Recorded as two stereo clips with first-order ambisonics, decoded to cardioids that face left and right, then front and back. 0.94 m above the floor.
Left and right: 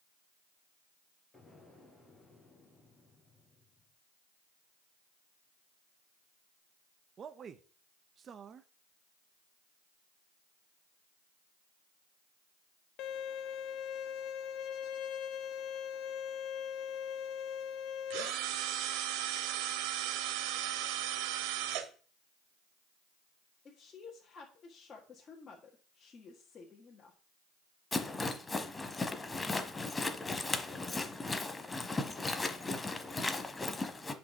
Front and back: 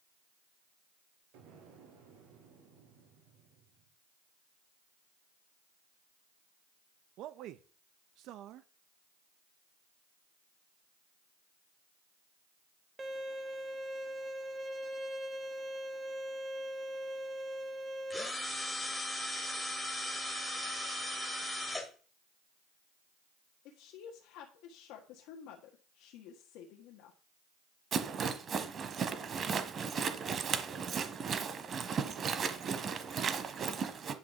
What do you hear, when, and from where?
1.3 s an explosion: 170° left, 3.5 m
7.2 s a man speaking: 150° right, 0.6 m
13.0 s a violin: 110° left, 0.9 m
18.1 s a drill: 90° right, 1.5 m
23.6 s a woman speaking: 20° left, 1.5 m
27.9 s a rattle: 155° left, 0.8 m